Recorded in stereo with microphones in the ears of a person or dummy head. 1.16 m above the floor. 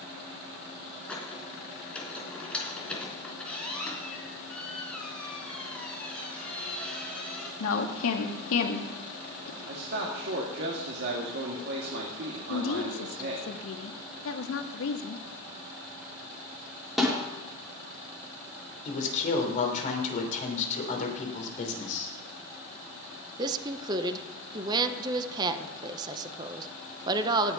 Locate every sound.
1.1 s a squeak: 5° left (ahead or behind), 3 m
7.6 s a woman speaking: 80° left, 1.6 m
9.6 s a man speaking: 65° right (ahead or behind), 2 m
12.5 s a woman speaking: 80° left, 1.3 m
17.0 s a snare drum: centre (ahead or behind), 3.5 m
18.9 s a man speaking: 45° left (ahead or behind), 3.5 m
23.4 s a woman speaking: 20° right (ahead or behind), 0.8 m